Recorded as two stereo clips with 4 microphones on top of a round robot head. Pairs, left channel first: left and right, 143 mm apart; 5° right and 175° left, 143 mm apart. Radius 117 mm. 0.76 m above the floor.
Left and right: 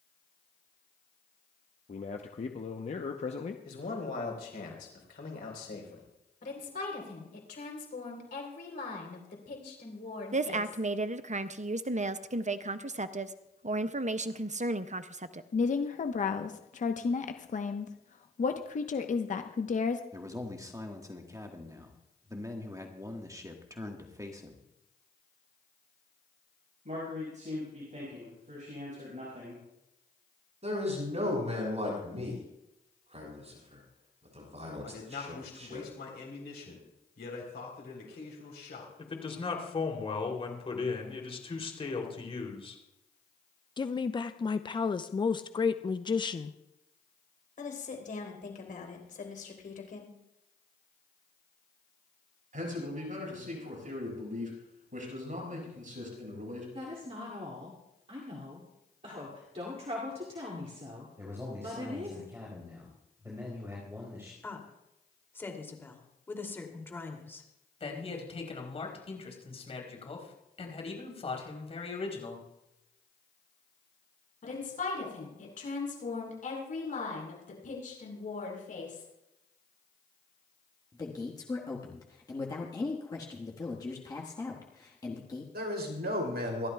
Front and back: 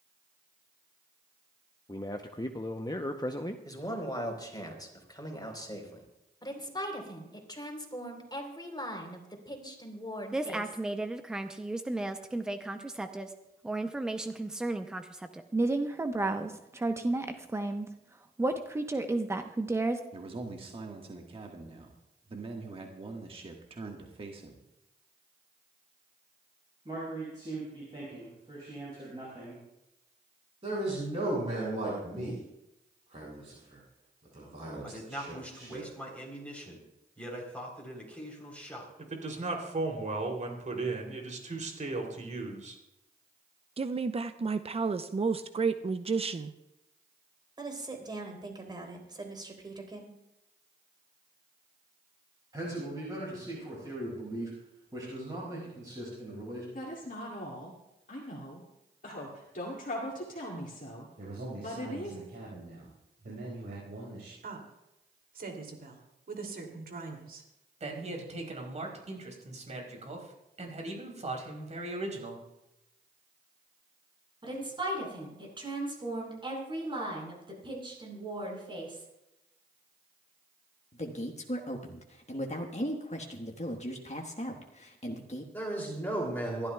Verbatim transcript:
We may have to creep a little nearer presently. His one wild chance of coming out safely. But in spite of him, it transformed every line of the pitched and worn This face. act made it a crime to use the mails to convey contraceptives or information concerning contraceptives. Knitting her brows, Troutina exclaimed, "What creature is that who dares—" There was only silence in the cabin now. The men who had won the ship turned to face him. Marguerite seemed to be thinking, for she answered nothing. "There is no man like me," cried Lucifer, with the violence I did not wish to waste my ammunition, yet I thought that an occasional shot... If it does not foam well when put in, it is too stale to use. "Give me back my palace, most great magician." "Let us sit down and think about it," said Mister Peterkin. "Hence it will be better to seek for a theory of belief which does not make it consist in the relation—" "That is not all. I know. Oh, don't trouble to tell me so." There was only but silence in the cabin now. The men who had won the sh- "Ah," said Isabel, with a certain dryness. Then he had taken a marked interest in Smerdyakov, and had even thought him very original. But in spite of him, it transformed every line of the pitched and worn face. The gates were opened, and without any question the villagers passed out, and the gate— There is no man like—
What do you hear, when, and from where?
1.9 s a man speaking: 55° left, 0.8 m
3.6 s a man speaking: 55° left, 4 m
6.4 s a woman speaking: 55° left, 3.5 m
10.3 s a woman speaking: 105° right, 0.5 m
15.5 s a woman speaking: 105° left, 0.9 m
20.1 s a man speaking: 150° right, 1.3 m
26.9 s a man speaking: 125° right, 5.5 m
30.6 s a man speaking: 130° right, 7 m
34.8 s a man speaking: 75° left, 3.5 m
39.0 s a man speaking: 140° left, 3 m
43.8 s a woman speaking: 140° left, 0.7 m
47.6 s a woman speaking: 115° left, 3.5 m
52.5 s a man speaking: 115° right, 5.5 m
56.8 s a woman speaking: 40° right, 2.5 m
61.2 s a man speaking: 160° right, 4.5 m
64.4 s a woman speaking: 165° left, 2.5 m
67.8 s a man speaking: 135° left, 5 m
74.4 s a woman speaking: 120° left, 8.5 m
80.9 s a man speaking: 25° left, 1.4 m
85.5 s a man speaking: 85° right, 2.5 m